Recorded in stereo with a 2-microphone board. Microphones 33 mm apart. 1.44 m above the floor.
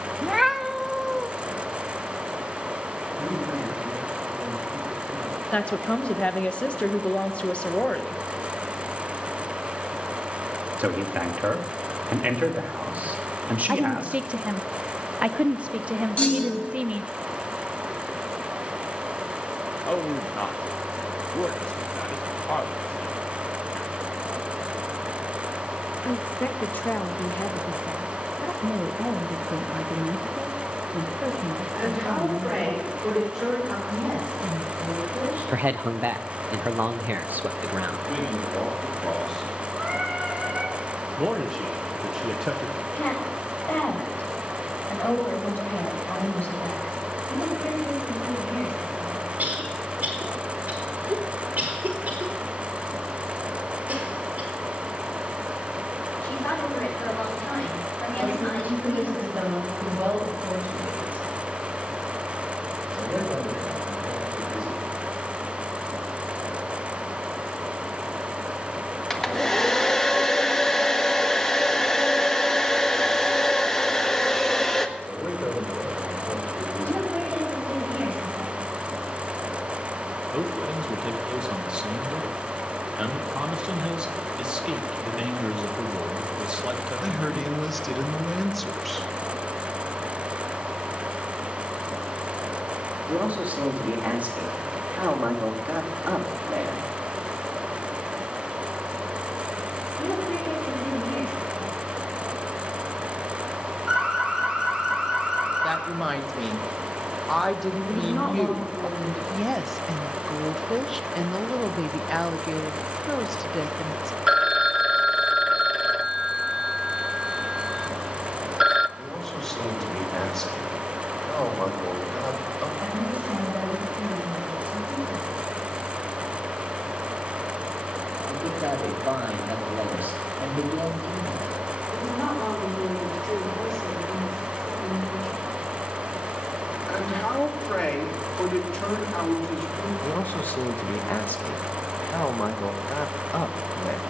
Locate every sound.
0.2 s a cat meowing: 10° right (ahead or behind), 1.1 m
3.1 s a man speaking: 55° right (ahead or behind), 9.5 m
5.5 s a woman speaking: 45° left (ahead or behind), 1.4 m
10.8 s a man speaking: 65° right (ahead or behind), 2 m
13.7 s a woman speaking: 45° right (ahead or behind), 0.8 m
16.2 s a clunk: 40° left (ahead or behind), 5 m
19.9 s a man speaking: 40° left (ahead or behind), 0.7 m
26.0 s a woman speaking: 75° left (ahead or behind), 1.2 m
28.6 s a woman speaking: 30° right (ahead or behind), 1.5 m
31.7 s a man speaking: 35° right (ahead or behind), 4.5 m
33.9 s a woman speaking: 60° right (ahead or behind), 8 m
35.5 s a man speaking: 70° right (ahead or behind), 0.8 m
38.1 s a man speaking: 15° right (ahead or behind), 3 m
39.7 s singing: 30° right (ahead or behind), 6.5 m
41.2 s a man speaking: 25° right (ahead or behind), 1.3 m
43.0 s a woman speaking: 80° left, 7.5 m
47.3 s a woman speaking: 75° left (ahead or behind), 8 m
49.4 s a cough: 70° right (ahead or behind), 4 m
56.2 s a woman speaking: 85° left, 4.5 m
58.2 s a woman speaking: 70° right (ahead or behind), 8.5 m
62.9 s a man speaking: 30° right (ahead or behind), 7.5 m
69.1 s a hair dryer: 20° left (ahead or behind), 1.6 m
75.0 s a man speaking: 65° left (ahead or behind), 4 m
76.8 s a woman speaking: 45° right (ahead or behind), 9.5 m
80.3 s a man speaking: 30° right (ahead or behind), 2 m
87.0 s a man speaking: 5° left (ahead or behind), 1.3 m
93.1 s a man speaking: 60° right (ahead or behind), 3 m
100.0 s a woman speaking: 85° left, 5 m
103.9 s an alarm: 30° right (ahead or behind), 7.5 m
105.6 s a woman speaking: centre (ahead or behind), 1.4 m
107.9 s a woman speaking: 40° left (ahead or behind), 2.5 m
109.3 s a woman speaking: 15° right (ahead or behind), 0.8 m
114.3 s a phone ringing: 20° right (ahead or behind), 0.6 m
119.0 s a man speaking: 20° left (ahead or behind), 3.5 m
122.8 s a woman speaking: 55° right (ahead or behind), 6.5 m
128.3 s a man speaking: 90° right, 3.5 m
131.9 s a woman speaking: 15° left (ahead or behind), 6 m
136.9 s a man speaking: 40° left (ahead or behind), 3.5 m
140.0 s a man speaking: 75° left (ahead or behind), 1.4 m